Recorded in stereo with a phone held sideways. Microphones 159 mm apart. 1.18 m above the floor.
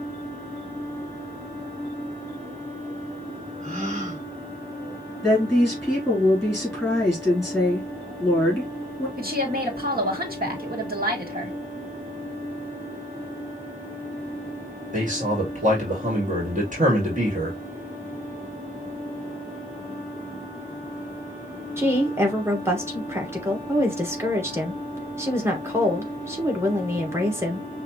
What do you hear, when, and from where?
3.6 s a gasp: 50° right (ahead or behind), 1.9 m
5.2 s a woman speaking: centre (ahead or behind), 3 m
9.2 s a woman speaking: 70° right (ahead or behind), 1.8 m
14.9 s a man speaking: 55° right (ahead or behind), 2 m
21.8 s a woman speaking: 15° right (ahead or behind), 1.5 m